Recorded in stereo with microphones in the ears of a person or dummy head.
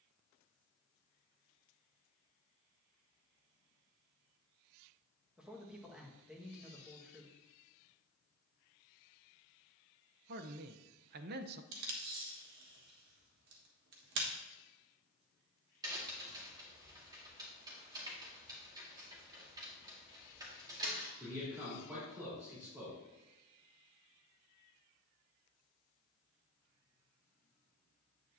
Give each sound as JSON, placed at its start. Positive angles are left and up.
{"t": 5.4, "sound": "a man speaking", "side_deg": -5, "distance_m": 1.5}
{"t": 10.3, "sound": "a man speaking", "side_deg": -55, "distance_m": 0.6}
{"t": 11.7, "sound": "tape being pulled", "side_deg": -65, "distance_m": 1.3}
{"t": 15.8, "sound": "a crack", "side_deg": -25, "distance_m": 1.9}
{"t": 21.2, "sound": "a man speaking", "side_deg": -20, "distance_m": 3.5}